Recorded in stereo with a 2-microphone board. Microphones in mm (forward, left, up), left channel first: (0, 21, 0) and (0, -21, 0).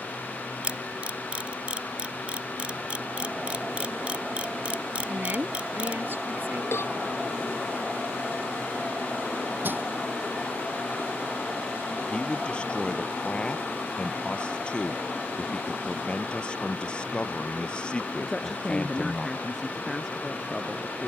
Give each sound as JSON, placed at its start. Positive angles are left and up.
{"t": 0.6, "sound": "a camera shutter", "side_deg": -25}
{"t": 5.1, "sound": "a woman speaking", "side_deg": -55}
{"t": 6.7, "sound": "a cowbell", "side_deg": 80}
{"t": 9.6, "sound": "crushing", "side_deg": -55}
{"t": 12.1, "sound": "a man speaking", "side_deg": 20}
{"t": 18.3, "sound": "a woman speaking", "side_deg": 10}